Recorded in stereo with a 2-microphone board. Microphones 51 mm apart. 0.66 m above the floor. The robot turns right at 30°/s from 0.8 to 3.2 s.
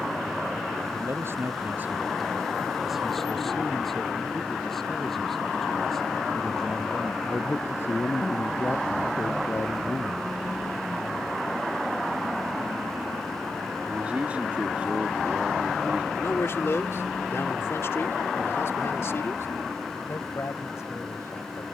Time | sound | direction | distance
0.9 | a man speaking | 60° right | ?
7.2 | a man speaking | 55° left (ahead or behind) | ?
13.9 | a man speaking | 30° right (ahead or behind) | ?
16.1 | a man speaking | 60° left (ahead or behind) | ?
20.1 | a man speaking | 80° left | ?